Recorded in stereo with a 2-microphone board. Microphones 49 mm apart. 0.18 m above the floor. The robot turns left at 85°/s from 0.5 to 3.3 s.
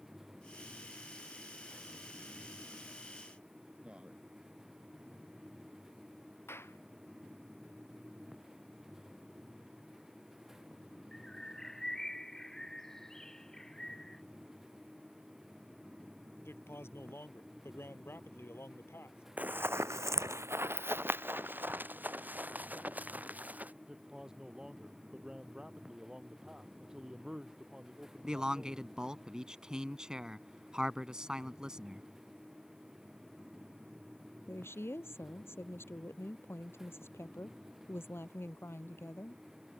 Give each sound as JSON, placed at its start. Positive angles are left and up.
{"t": 3.8, "sound": "a man speaking", "side_deg": -25}
{"t": 6.5, "sound": "a clap", "side_deg": 60}
{"t": 11.1, "sound": "a bird", "side_deg": 10}
{"t": 16.4, "sound": "a man speaking", "side_deg": 60}
{"t": 19.4, "sound": "running footsteps", "side_deg": -35}
{"t": 23.9, "sound": "a man speaking", "side_deg": -15}
{"t": 28.2, "sound": "a man speaking", "side_deg": -15}
{"t": 34.5, "sound": "a woman speaking", "side_deg": 60}